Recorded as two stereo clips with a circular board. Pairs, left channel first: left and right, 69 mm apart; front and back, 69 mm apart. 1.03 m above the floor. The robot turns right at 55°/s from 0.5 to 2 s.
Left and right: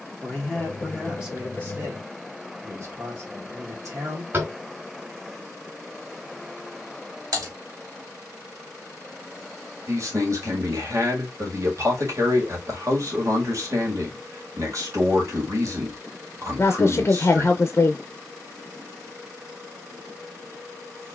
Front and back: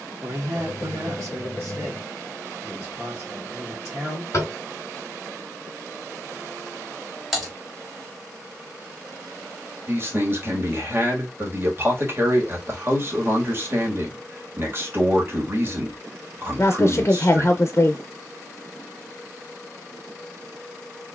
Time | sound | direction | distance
0.2 | a man speaking | 170° left | 1.3 m
4.3 | tapping | 40° right | 2.5 m
7.3 | typing on a keyboard | 90° right | 2.5 m
9.9 | a man speaking | 125° right | 1.7 m
16.6 | a woman speaking | 45° left | 0.5 m